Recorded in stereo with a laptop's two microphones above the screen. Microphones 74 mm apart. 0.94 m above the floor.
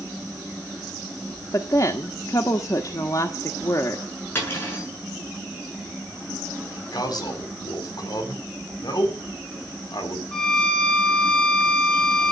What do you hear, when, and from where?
1.5 s a woman speaking: 50° left (ahead or behind), 1.3 m
4.3 s cutlery clinking: 30° left (ahead or behind), 6.5 m
6.9 s a man speaking: 65° left (ahead or behind), 3.5 m
10.3 s a violin: 10° left (ahead or behind), 4.5 m